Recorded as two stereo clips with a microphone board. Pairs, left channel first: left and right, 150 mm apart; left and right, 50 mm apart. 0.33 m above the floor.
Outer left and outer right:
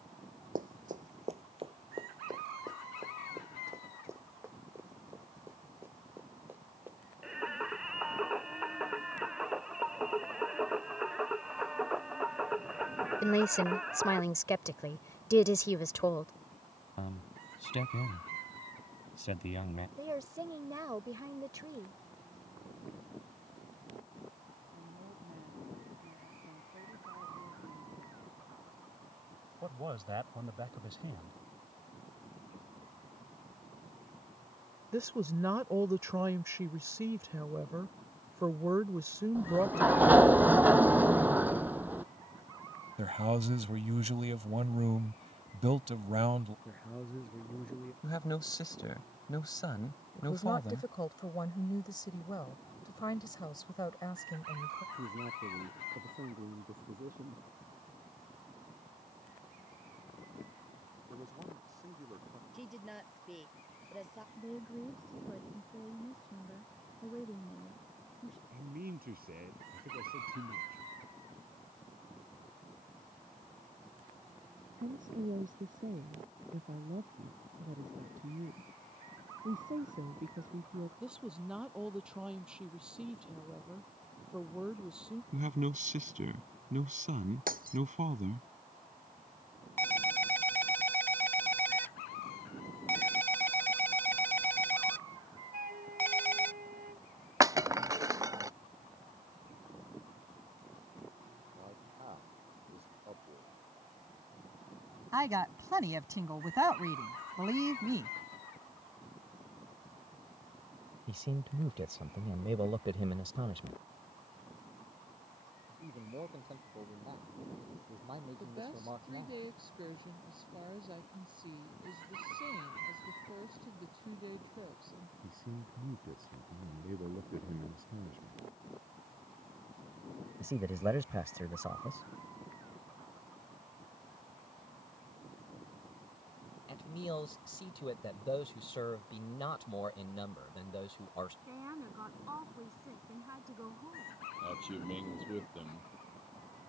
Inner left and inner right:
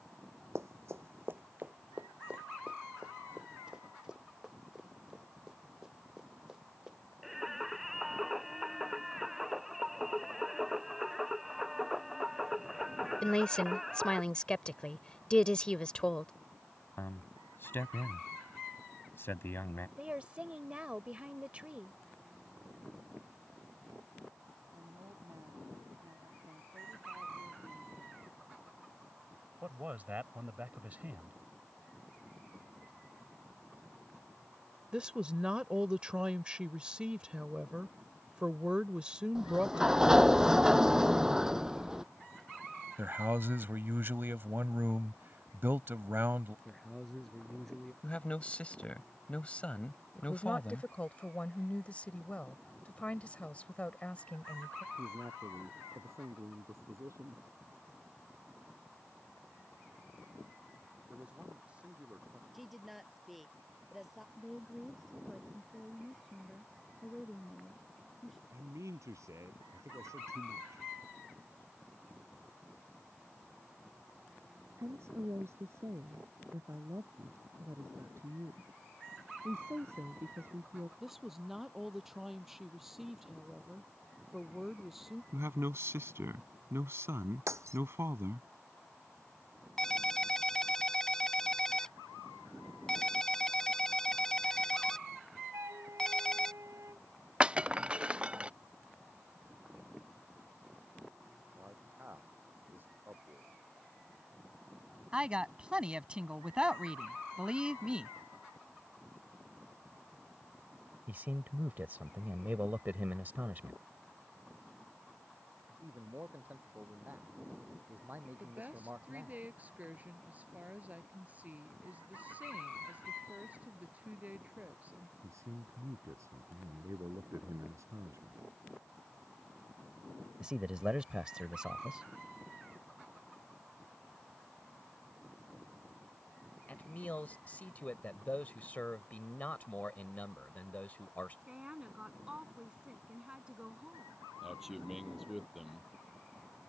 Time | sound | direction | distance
0.6 | running footsteps | 65° right (ahead or behind) | ?
7.2 | singing | 5° right (ahead or behind) | ?
13.2 | a woman speaking | 20° left (ahead or behind) | ?
17.0 | a man speaking | 50° left (ahead or behind) | ?
20.0 | a woman speaking | 25° right (ahead or behind) | ?
24.7 | a woman speaking | 85° right | ?
29.6 | a man speaking | 30° right (ahead or behind) | ?
34.9 | a woman speaking | 20° right (ahead or behind) | ?
39.4 | a sliding door | 10° right (ahead or behind) | ?
43.0 | a man speaking | 45° right (ahead or behind) | ?
46.6 | a man speaking | 5° left (ahead or behind) | ?
48.0 | a man speaking | 25° left (ahead or behind) | ?
50.1 | a woman speaking | 25° left (ahead or behind) | ?
55.0 | a man speaking | 65° right (ahead or behind) | ?
61.1 | a man speaking | 25° right (ahead or behind) | ?
62.5 | a woman speaking | centre (ahead or behind) | ?
64.3 | a woman speaking | centre (ahead or behind) | ?
68.5 | a man speaking | 80° right | ?
74.8 | a woman speaking | 60° right (ahead or behind) | ?
81.0 | a woman speaking | 5° right (ahead or behind) | ?
85.3 | a man speaking | 55° right (ahead or behind) | ?
87.5 | breaking glass | 70° right (ahead or behind) | ?
89.8 | a ringtone | 15° left (ahead or behind) | ?
95.5 | a flute | 75° right (ahead or behind) | ?
97.4 | breaking glass | 20° right (ahead or behind) | ?
101.5 | a man speaking | 40° right (ahead or behind) | ?
105.1 | a woman speaking | 20° right (ahead or behind) | ?
111.1 | a man speaking | 40° right (ahead or behind) | ?
115.7 | a man speaking | 35° right (ahead or behind) | ?
118.4 | a woman speaking | 30° right (ahead or behind) | ?
125.2 | a man speaking | 70° right (ahead or behind) | ?
130.4 | a man speaking | 20° right (ahead or behind) | ?
136.7 | a man speaking | 35° left (ahead or behind) | ?
141.5 | a woman speaking | 20° right (ahead or behind) | ?
144.4 | a man speaking | 5° right (ahead or behind) | ?